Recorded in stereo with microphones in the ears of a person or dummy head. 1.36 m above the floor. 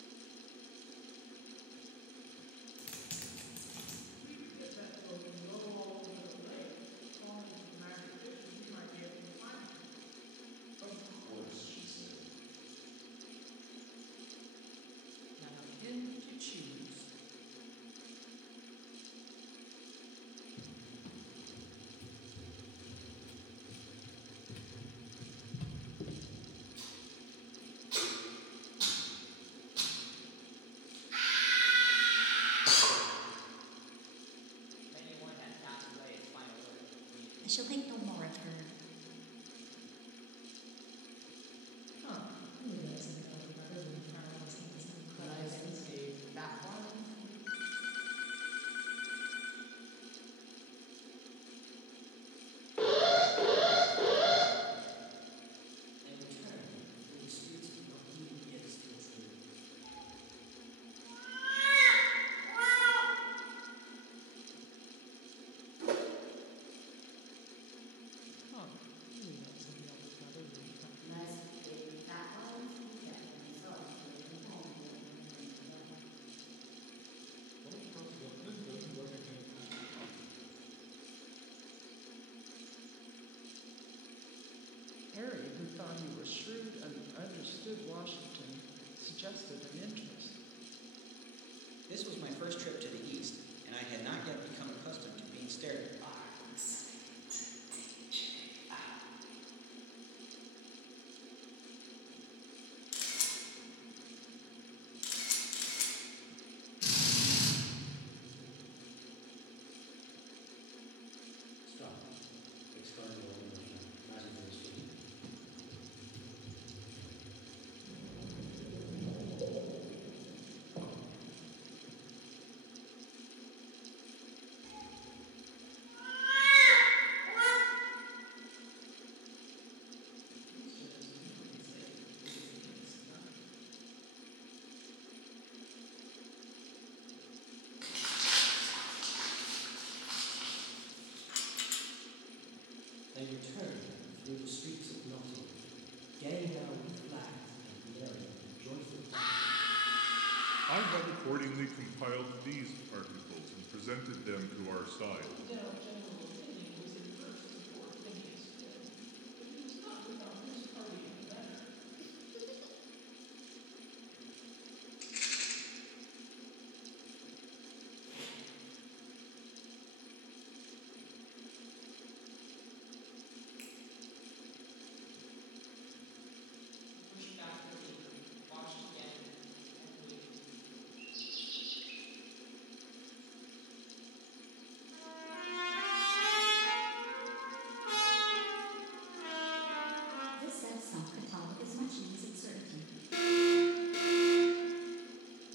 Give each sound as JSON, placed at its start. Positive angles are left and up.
{"t": 2.8, "sound": "typing on a keyboard", "side_deg": 5, "distance_m": 0.9}
{"t": 4.1, "sound": "a woman speaking", "side_deg": 75, "distance_m": 1.3}
{"t": 10.8, "sound": "a man speaking", "side_deg": -10, "distance_m": 3.0}
{"t": 15.4, "sound": "a woman speaking", "side_deg": -60, "distance_m": 1.0}
{"t": 20.6, "sound": "a cupboard door", "side_deg": 40, "distance_m": 0.6}
{"t": 26.8, "sound": "tape being pulled", "side_deg": -30, "distance_m": 2.0}
{"t": 31.1, "sound": "a scream", "side_deg": -50, "distance_m": 1.8}
{"t": 32.7, "sound": "a drill", "side_deg": 30, "distance_m": 1.3}
{"t": 34.9, "sound": "a man speaking", "side_deg": 30, "distance_m": 1.3}
{"t": 37.4, "sound": "a woman speaking", "side_deg": -50, "distance_m": 0.9}
{"t": 41.9, "sound": "a woman speaking", "side_deg": 35, "distance_m": 1.4}
{"t": 45.2, "sound": "a woman speaking", "side_deg": -10, "distance_m": 1.8}
{"t": 47.5, "sound": "a phone ringing", "side_deg": 65, "distance_m": 0.6}
{"t": 52.8, "sound": "an alarm", "side_deg": 10, "distance_m": 0.9}
{"t": 56.0, "sound": "a man speaking", "side_deg": -85, "distance_m": 2.5}
{"t": 58.1, "sound": "a man speaking", "side_deg": -60, "distance_m": 2.5}
{"t": 59.8, "sound": "a cat meowing", "side_deg": -65, "distance_m": 1.3}
{"t": 65.8, "sound": "a whoosh", "side_deg": -50, "distance_m": 0.6}
{"t": 68.4, "sound": "a woman speaking", "side_deg": 30, "distance_m": 0.5}
{"t": 71.0, "sound": "a woman speaking", "side_deg": 75, "distance_m": 2.5}
{"t": 77.6, "sound": "a man speaking", "side_deg": 0, "distance_m": 1.0}
{"t": 79.5, "sound": "a drawer", "side_deg": -25, "distance_m": 0.8}
{"t": 85.1, "sound": "a woman speaking", "side_deg": -15, "distance_m": 0.7}
{"t": 91.9, "sound": "a man speaking", "side_deg": -50, "distance_m": 1.1}
{"t": 96.0, "sound": "whispering", "side_deg": -30, "distance_m": 2.5}
{"t": 102.9, "sound": "a camera shutter", "side_deg": 85, "distance_m": 1.5}
{"t": 106.8, "sound": "a drill", "side_deg": 60, "distance_m": 2.5}
{"t": 111.7, "sound": "a man speaking", "side_deg": 30, "distance_m": 2.5}
{"t": 114.8, "sound": "a cupboard door", "side_deg": -50, "distance_m": 0.8}
{"t": 117.8, "sound": "a splash", "side_deg": -35, "distance_m": 1.3}
{"t": 124.6, "sound": "a cat meowing", "side_deg": -70, "distance_m": 2.0}
{"t": 130.5, "sound": "a man speaking", "side_deg": 45, "distance_m": 2.0}
{"t": 132.2, "sound": "a camera shutter", "side_deg": -10, "distance_m": 1.5}
{"t": 137.8, "sound": "crumpling", "side_deg": 0, "distance_m": 2.5}
{"t": 141.3, "sound": "a rattle", "side_deg": 60, "distance_m": 0.6}
{"t": 143.1, "sound": "a man speaking", "side_deg": -25, "distance_m": 1.4}
{"t": 149.1, "sound": "a scream", "side_deg": 25, "distance_m": 0.5}
{"t": 150.7, "sound": "a man speaking", "side_deg": -50, "distance_m": 0.5}
{"t": 155.2, "sound": "a woman speaking", "side_deg": -25, "distance_m": 2.5}
{"t": 162.0, "sound": "a giggle", "side_deg": 10, "distance_m": 1.0}
{"t": 165.0, "sound": "a rattle", "side_deg": 55, "distance_m": 0.7}
{"t": 168.1, "sound": "tape being pulled", "side_deg": 35, "distance_m": 3.0}
{"t": 173.6, "sound": "a finger snap", "side_deg": 0, "distance_m": 0.9}
{"t": 176.9, "sound": "a woman speaking", "side_deg": 25, "distance_m": 3.0}
{"t": 181.0, "sound": "a bird", "side_deg": -45, "distance_m": 1.0}
{"t": 184.9, "sound": "a trumpet", "side_deg": 60, "distance_m": 2.5}
{"t": 190.4, "sound": "a woman speaking", "side_deg": -55, "distance_m": 0.8}
{"t": 193.1, "sound": "an alarm", "side_deg": 55, "distance_m": 1.7}